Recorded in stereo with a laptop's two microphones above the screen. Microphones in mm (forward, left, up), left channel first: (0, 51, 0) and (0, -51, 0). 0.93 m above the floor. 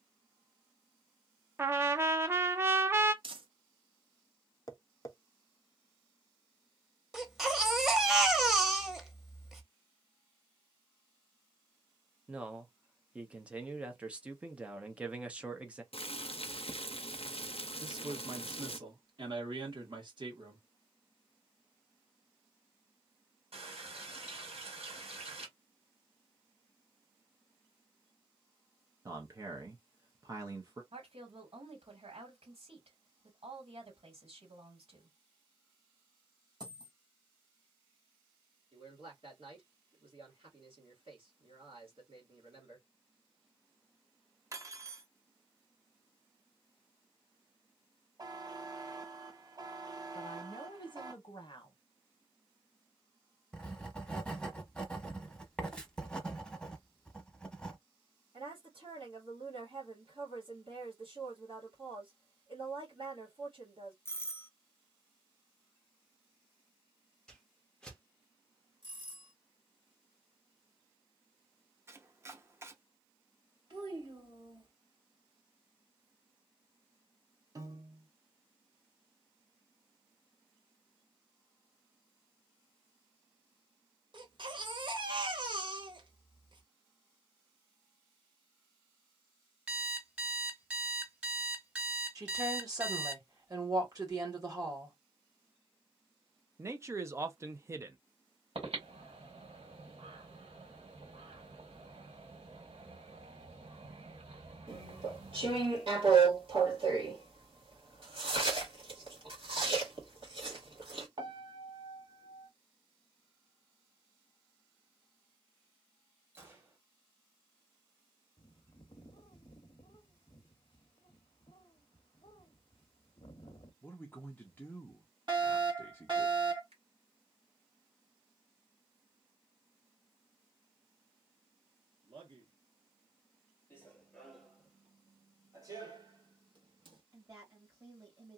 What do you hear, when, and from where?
1.6 s a trumpet: 25° right (ahead or behind), 0.5 m
3.2 s crumpling: 60° right (ahead or behind), 0.8 m
4.7 s tapping: 30° left (ahead or behind), 0.5 m
7.1 s a baby crying: 5° right (ahead or behind), 0.9 m
12.3 s a man speaking: 15° right (ahead or behind), 0.6 m
15.9 s boiling: 70° left (ahead or behind), 0.5 m
17.8 s a man speaking: 50° right (ahead or behind), 1.4 m
23.5 s a running tap: 80° right, 2.0 m
29.1 s a man speaking: 35° right (ahead or behind), 0.6 m
30.9 s a woman speaking: 80° right, 2 m
36.6 s a dropped coin: 45° right (ahead or behind), 1.9 m
38.7 s a man speaking: 65° right (ahead or behind), 1.8 m
44.5 s cutlery clinking: 30° right (ahead or behind), 0.8 m
48.2 s a buzzer: 40° right (ahead or behind), 0.7 m
50.1 s a woman speaking: 45° left (ahead or behind), 0.9 m
53.5 s writing: 10° left (ahead or behind), 0.8 m
58.3 s a woman speaking: 60° right (ahead or behind), 1.8 m
64.0 s a doorbell: 25° left (ahead or behind), 0.6 m
67.3 s a whoosh: 5° left (ahead or behind), 0.7 m
68.8 s a doorbell: 50° right (ahead or behind), 1.8 m
71.9 s chopping: 25° right (ahead or behind), 0.7 m
73.7 s a child speaking: 50° right (ahead or behind), 1.7 m
77.5 s a piano: 35° right (ahead or behind), 0.9 m
84.1 s a baby crying: 50° right (ahead or behind), 0.9 m
89.7 s an alarm clock: 10° right (ahead or behind), 1.2 m
92.2 s a woman speaking: 40° right (ahead or behind), 1.6 m
96.6 s a man speaking: 30° right (ahead or behind), 0.5 m
98.5 s breathing: 85° right, 2 m
104.7 s chewing: 60° right (ahead or behind), 1.7 m
111.2 s a piano: 50° right (ahead or behind), 0.6 m
116.3 s a gunshot: 25° right (ahead or behind), 1.0 m
118.4 s a bird: 60° left (ahead or behind), 0.6 m
123.8 s a man speaking: 15° left (ahead or behind), 0.5 m
125.3 s a fire alarm: 50° right (ahead or behind), 2 m
126.7 s a finger snap: 80° right, 1.8 m
132.0 s a man speaking: 55° right (ahead or behind), 1.4 m
133.7 s running footsteps: 25° left (ahead or behind), 1.0 m; by 137.0 s 50° right (ahead or behind), 1.7 m
137.1 s a woman speaking: 35° right (ahead or behind), 1.8 m